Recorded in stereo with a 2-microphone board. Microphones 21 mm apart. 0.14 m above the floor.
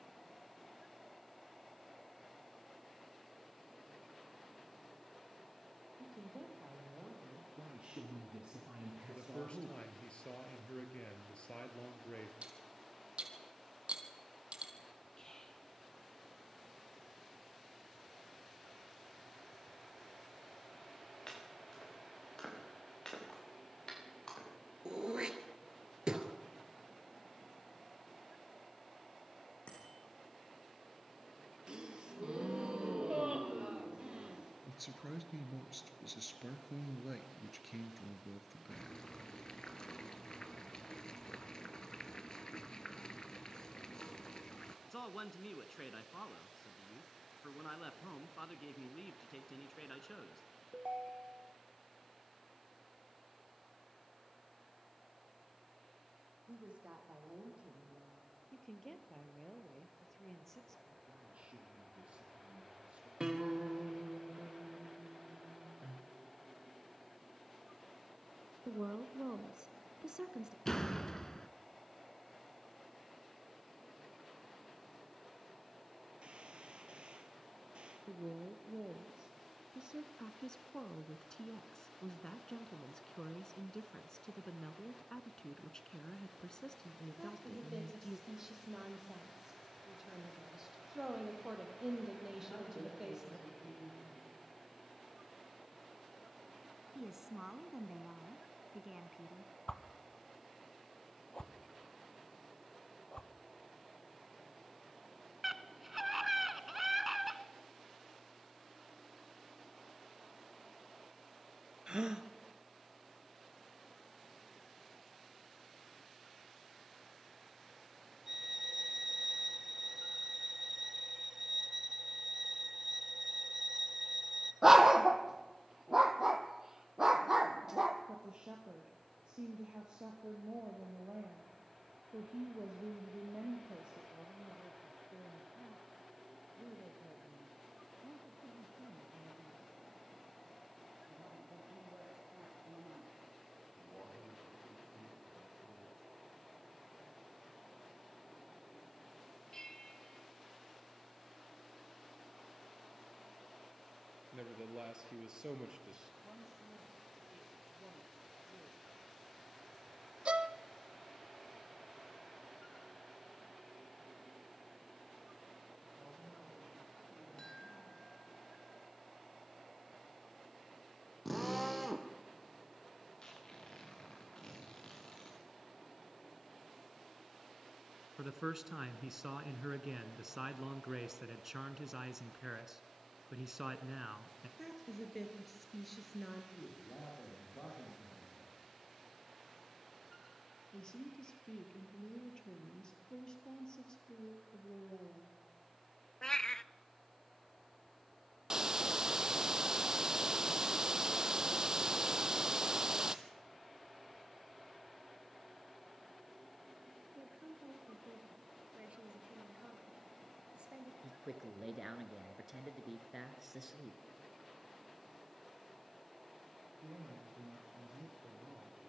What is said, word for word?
For the first time, he saw in her again the sidelong grave. What surprised me most was a sparkling light which came from above the bed. It's all one to me what trade I follow, said the youth, for when I left home, father gave me leave to take to any trade I chose. Who was got by land to the rail? You can get by railway for three and six. The world rolls. The circumstances. The world rolls. The Sir Practice quarrel with T X was that gentleman's curious indifference to the benevolent attitude which Kara had persistently adopted in his easy... specious nonsense, returned the ghost, throwing a quart of indignation into the face of it. He is smaller than they are, began Peter. Shepherd seemed to have suffered more than the lamb, for he was wounded in many places. Well, not like the spear in the calf. Really, those head wounds. How's it could be thin from the beast? You haven't been anywhere to camp in a month. The water was at your feet when you killed it. Nevertheless, he was so much dis- Once more, it won't do. Well, not like the spear in the calf. For the first time, he saw in her again the sidelong grace that had charmed his eyes in Paris. But he saw it now. And that is a bit of specious nonsense. He was laughing and talking to himself. They seemed to speak in familiar terms, the responsive spirit of Lorella. He had come home from Cleveland, where she was attending college, to spend it. He quickly lay down again and pretended to be fast asleep. The animals do not transmit their knowledge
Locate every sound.
6.0 s a woman speaking: 10° right (ahead or behind), 5 m
7.6 s a man speaking: 60° right (ahead or behind), 3 m
9.1 s a man speaking: 60° left (ahead or behind), 3 m
12.4 s cutlery clinking: 60° right (ahead or behind), 3.5 m
15.2 s whispering: 35° left (ahead or behind), 4 m
21.3 s chopping: 35° left (ahead or behind), 9 m
24.9 s throat clearing: 40° right (ahead or behind), 2.5 m
29.7 s a bicycle bell: 70° left (ahead or behind), 6.5 m
31.7 s a gasp: 45° right (ahead or behind), 2.5 m
34.6 s a man speaking: centre (ahead or behind), 2.0 m
38.7 s boiling: 40° left (ahead or behind), 1.6 m
44.9 s a man speaking: 15° left (ahead or behind), 1.1 m
50.7 s a ringtone: 55° right (ahead or behind), 2.5 m
56.5 s a woman speaking: 80° right, 6 m
58.5 s a woman speaking: 20° left (ahead or behind), 2.5 m
61.1 s a man speaking: 70° right (ahead or behind), 4.5 m
63.2 s a guitar: 35° right (ahead or behind), 4 m
68.7 s a woman speaking: 35° right (ahead or behind), 1.4 m
70.7 s a door slam: 25° left (ahead or behind), 0.9 m
76.2 s a gunshot: 65° right (ahead or behind), 2 m
78.1 s a woman speaking: 40° right (ahead or behind), 1.8 m
80.2 s a woman speaking: 30° left (ahead or behind), 1.2 m
87.2 s a woman speaking: 25° right (ahead or behind), 4.5 m
92.4 s a woman speaking: 60° left (ahead or behind), 10 m
97.0 s a woman speaking: 20° right (ahead or behind), 1.3 m
99.7 s a whoosh: 40° left (ahead or behind), 1.0 m
105.4 s a scream: 5° right (ahead or behind), 1.1 m
111.9 s a gasp: 45° right (ahead or behind), 1.6 m
118.3 s a violin: 15° right (ahead or behind), 1.0 m
124.6 s a dog barking: 20° right (ahead or behind), 2 m
128.1 s a woman speaking: 45° right (ahead or behind), 3 m
134.1 s a man speaking: 45° left (ahead or behind), 2 m
141.1 s a woman speaking: 45° right (ahead or behind), 4 m
143.8 s a man speaking: centre (ahead or behind), 9 m
149.5 s a bell: 30° left (ahead or behind), 1.5 m
154.3 s a man speaking: 35° right (ahead or behind), 2 m
156.2 s a woman speaking: 15° right (ahead or behind), 4 m
160.2 s a violin: 65° right (ahead or behind), 1.0 m
165.9 s a man speaking: 15° left (ahead or behind), 5.5 m
167.4 s a chime: 40° left (ahead or behind), 3 m
171.2 s a drill: 5° left (ahead or behind), 3 m
173.2 s tearing paper: 40° left (ahead or behind), 5 m
178.2 s a man speaking: 15° right (ahead or behind), 1.5 m
184.6 s a woman speaking: 5° left (ahead or behind), 2.5 m
186.5 s a man speaking: 80° left, 8 m
190.7 s a woman speaking: 35° left (ahead or behind), 3 m
196.2 s a cat meowing: 35° left (ahead or behind), 0.6 m
198.5 s a hiss: 30° right (ahead or behind), 1.0 m
207.2 s a woman speaking: 60° right (ahead or behind), 3 m
211.0 s a man speaking: 10° right (ahead or behind), 2 m
216.8 s a man speaking: 45° right (ahead or behind), 4 m